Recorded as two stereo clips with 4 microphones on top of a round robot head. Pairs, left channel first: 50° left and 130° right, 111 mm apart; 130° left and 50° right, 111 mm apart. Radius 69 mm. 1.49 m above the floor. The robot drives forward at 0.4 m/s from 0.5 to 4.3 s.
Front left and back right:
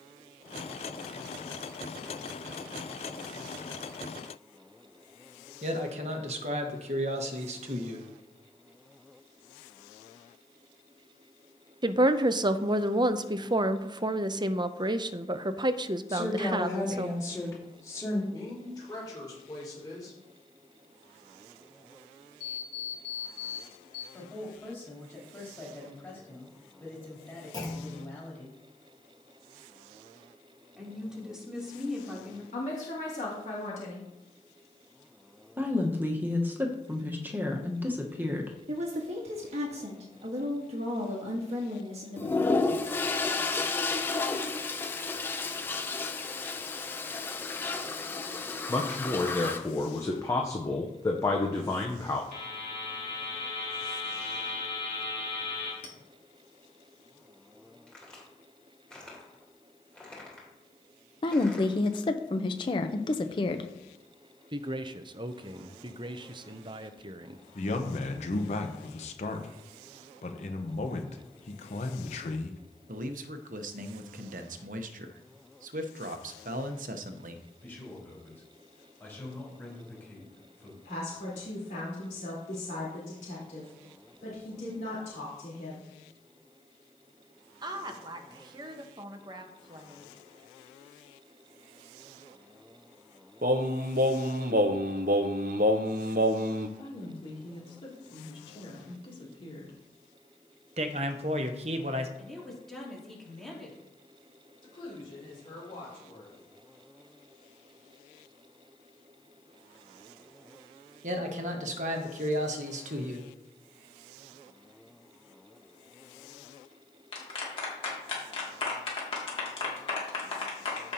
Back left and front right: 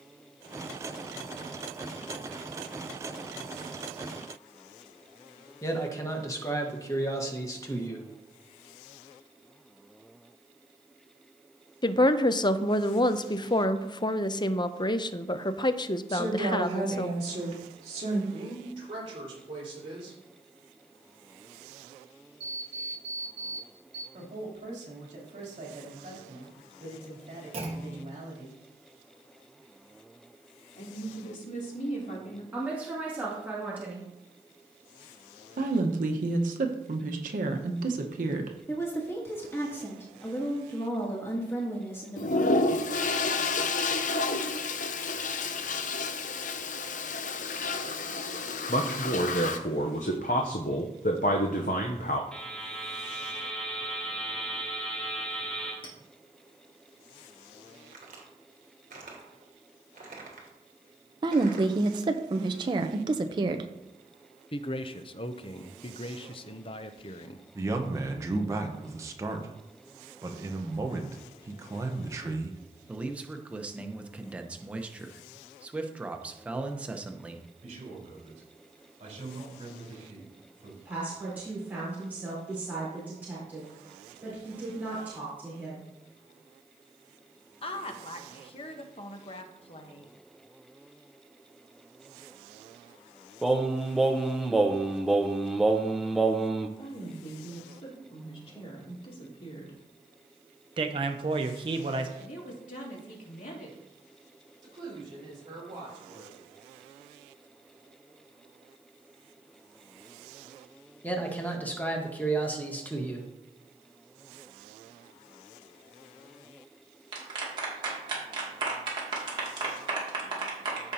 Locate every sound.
5.6 s a man speaking: 165° right, 1.3 m
11.8 s a woman speaking: straight behind, 0.5 m
16.1 s a woman speaking: 15° right, 3 m
18.3 s a woman speaking: 10° right, 4.5 m
22.4 s an alarm clock: 10° right, 1.7 m
24.1 s a man speaking: 25° right, 3.5 m
27.5 s a clunk: 10° right, 1.3 m
30.8 s a woman speaking: 145° left, 3 m
32.5 s a woman speaking: 25° left, 1.9 m
35.6 s a woman speaking: 55° right, 1.1 m
38.7 s a woman speaking: 160° right, 1.5 m
42.2 s a toilet flushing: 120° left, 0.5 m
48.7 s a man speaking: 115° left, 0.7 m
52.3 s a buzzer: 45° left, 4 m
55.8 s a clink: 85° left, 1.8 m
57.9 s a crack: 35° right, 2 m
61.2 s a woman speaking: straight ahead, 0.6 m
64.5 s a man speaking: 175° left, 0.6 m
67.5 s a man speaking: 15° left, 0.9 m
72.9 s a man speaking: 130° right, 0.8 m
77.6 s a man speaking: 25° right, 3.5 m
80.8 s a woman speaking: 25° left, 4 m
87.6 s a woman speaking: 170° left, 1.1 m
93.4 s singing: 140° right, 0.6 m
96.8 s a woman speaking: 90° left, 3 m
100.8 s a man speaking: 95° right, 0.8 m
102.2 s a woman speaking: 135° left, 3 m
104.6 s a woman speaking: straight ahead, 4.5 m
111.0 s a man speaking: 155° right, 1.4 m
117.1 s a clap: 5° left, 2.5 m